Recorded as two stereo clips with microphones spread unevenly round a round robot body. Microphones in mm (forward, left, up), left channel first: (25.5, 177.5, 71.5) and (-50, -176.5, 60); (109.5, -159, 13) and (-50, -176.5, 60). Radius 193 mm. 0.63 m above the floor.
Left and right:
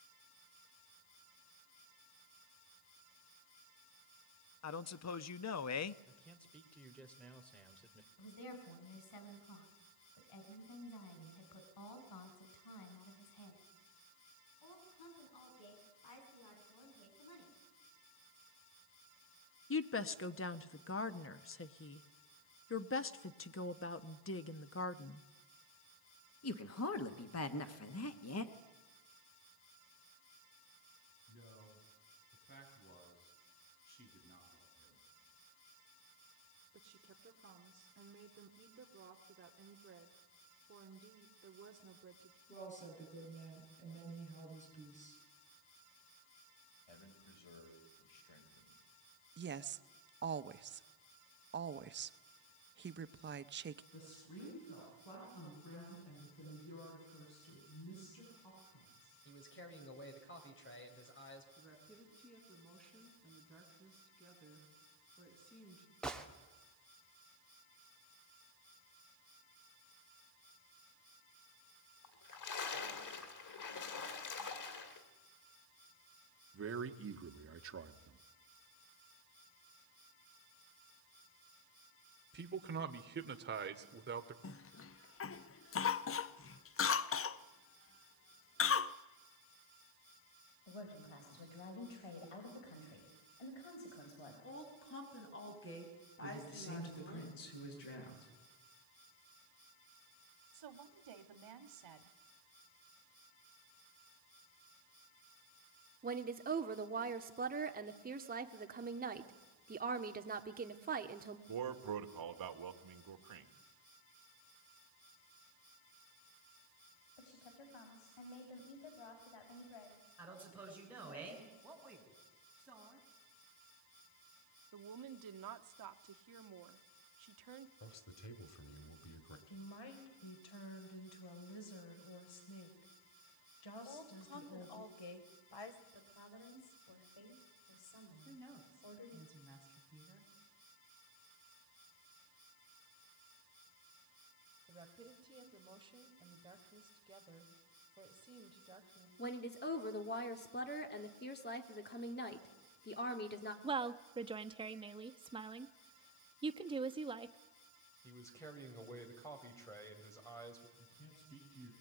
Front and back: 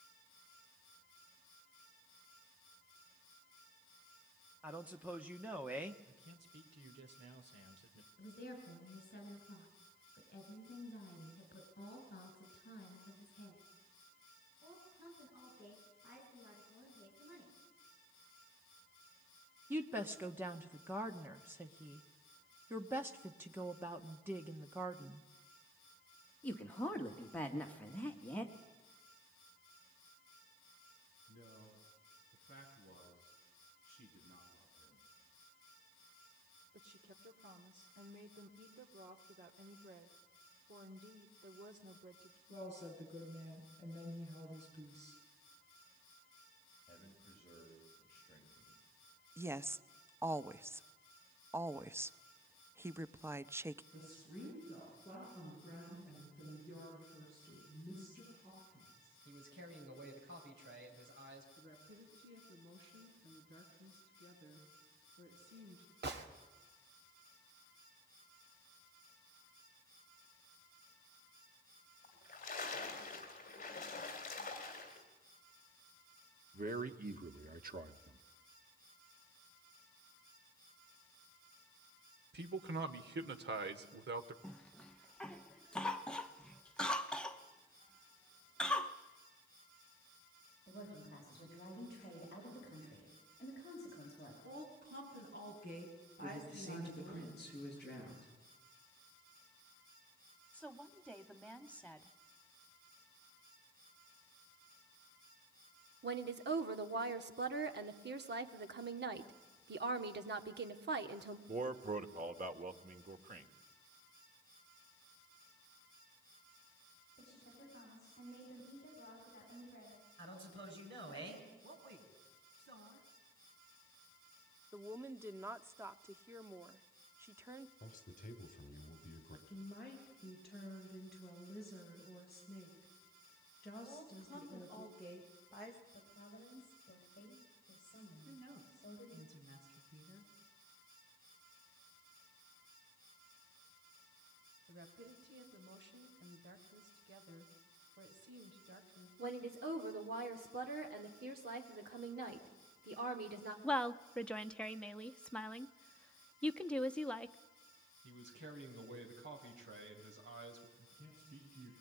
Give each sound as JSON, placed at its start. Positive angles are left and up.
{"t": 4.6, "sound": "a man speaking", "azimuth_deg": 90, "distance_m": 0.8}
{"t": 6.1, "sound": "a man speaking", "azimuth_deg": 165, "distance_m": 2.5}
{"t": 8.2, "sound": "a woman speaking", "azimuth_deg": 45, "distance_m": 4.0}
{"t": 14.6, "sound": "a woman speaking", "azimuth_deg": 105, "distance_m": 7.0}
{"t": 19.7, "sound": "a woman speaking", "azimuth_deg": 90, "distance_m": 1.1}
{"t": 26.4, "sound": "a man speaking", "azimuth_deg": 60, "distance_m": 1.4}
{"t": 31.3, "sound": "a man speaking", "azimuth_deg": 145, "distance_m": 6.5}
{"t": 36.7, "sound": "a woman speaking", "azimuth_deg": -155, "distance_m": 2.0}
{"t": 42.5, "sound": "a woman speaking", "azimuth_deg": 150, "distance_m": 10.0}
{"t": 46.9, "sound": "a man speaking", "azimuth_deg": 80, "distance_m": 4.5}
{"t": 49.4, "sound": "a woman speaking", "azimuth_deg": -80, "distance_m": 0.9}
{"t": 53.9, "sound": "a woman speaking", "azimuth_deg": 105, "distance_m": 9.5}
{"t": 59.2, "sound": "a man speaking", "azimuth_deg": 135, "distance_m": 4.0}
{"t": 61.6, "sound": "a woman speaking", "azimuth_deg": 165, "distance_m": 7.0}
{"t": 66.0, "sound": "a gunshot", "azimuth_deg": 165, "distance_m": 2.0}
{"t": 72.0, "sound": "a splash", "azimuth_deg": 40, "distance_m": 2.5}
{"t": 76.5, "sound": "a man speaking", "azimuth_deg": -145, "distance_m": 1.7}
{"t": 82.3, "sound": "a man speaking", "azimuth_deg": -165, "distance_m": 1.7}
{"t": 84.4, "sound": "a cough", "azimuth_deg": 60, "distance_m": 0.6}
{"t": 90.7, "sound": "a woman speaking", "azimuth_deg": 75, "distance_m": 4.0}
{"t": 94.4, "sound": "a woman speaking", "azimuth_deg": 135, "distance_m": 5.5}
{"t": 96.2, "sound": "a man speaking", "azimuth_deg": 90, "distance_m": 8.0}
{"t": 100.5, "sound": "a woman speaking", "azimuth_deg": -85, "distance_m": 1.8}
{"t": 106.0, "sound": "a woman speaking", "azimuth_deg": -165, "distance_m": 1.8}
{"t": 111.5, "sound": "a man speaking", "azimuth_deg": -130, "distance_m": 2.5}
{"t": 117.2, "sound": "a woman speaking", "azimuth_deg": 65, "distance_m": 4.0}
{"t": 120.2, "sound": "a man speaking", "azimuth_deg": 170, "distance_m": 7.5}
{"t": 121.6, "sound": "a man speaking", "azimuth_deg": 170, "distance_m": 6.0}
{"t": 124.7, "sound": "a woman speaking", "azimuth_deg": -90, "distance_m": 1.3}
{"t": 127.8, "sound": "a man speaking", "azimuth_deg": 35, "distance_m": 2.0}
{"t": 129.5, "sound": "a woman speaking", "azimuth_deg": 95, "distance_m": 3.5}
{"t": 133.8, "sound": "a woman speaking", "azimuth_deg": 95, "distance_m": 3.0}
{"t": 135.9, "sound": "a woman speaking", "azimuth_deg": 55, "distance_m": 3.0}
{"t": 138.2, "sound": "a woman speaking", "azimuth_deg": 160, "distance_m": 6.0}
{"t": 144.7, "sound": "a woman speaking", "azimuth_deg": 180, "distance_m": 3.0}
{"t": 149.2, "sound": "a woman speaking", "azimuth_deg": 140, "distance_m": 2.0}
{"t": 153.6, "sound": "a woman speaking", "azimuth_deg": -40, "distance_m": 1.0}
{"t": 158.0, "sound": "a man speaking", "azimuth_deg": 160, "distance_m": 4.0}
{"t": 160.8, "sound": "a man speaking", "azimuth_deg": 140, "distance_m": 6.5}